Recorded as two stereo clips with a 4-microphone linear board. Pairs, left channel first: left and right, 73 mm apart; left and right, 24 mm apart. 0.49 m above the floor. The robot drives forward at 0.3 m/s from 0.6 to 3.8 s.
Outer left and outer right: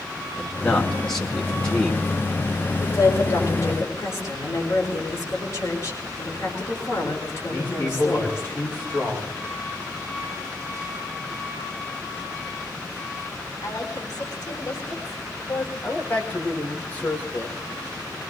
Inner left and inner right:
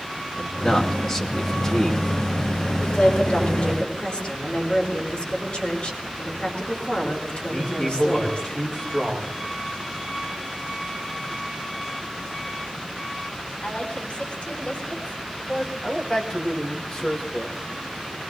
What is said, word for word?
and not simply fatigue. Declared that Doctor Jacob Preston, a member of the Episcopal Church and a practical farmer of twenty These people are too strong. I like the sixteen biscuits. Well, I went back to reading Sir's book.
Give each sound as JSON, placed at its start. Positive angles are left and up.
{"t": 0.4, "sound": "a man speaking", "side_deg": 5, "distance_m": 1.6}
{"t": 2.8, "sound": "a woman speaking", "side_deg": 35, "distance_m": 7.0}
{"t": 7.5, "sound": "a man speaking", "side_deg": 25, "distance_m": 8.0}
{"t": 13.6, "sound": "a woman speaking", "side_deg": 50, "distance_m": 3.5}
{"t": 15.8, "sound": "a man speaking", "side_deg": 20, "distance_m": 3.5}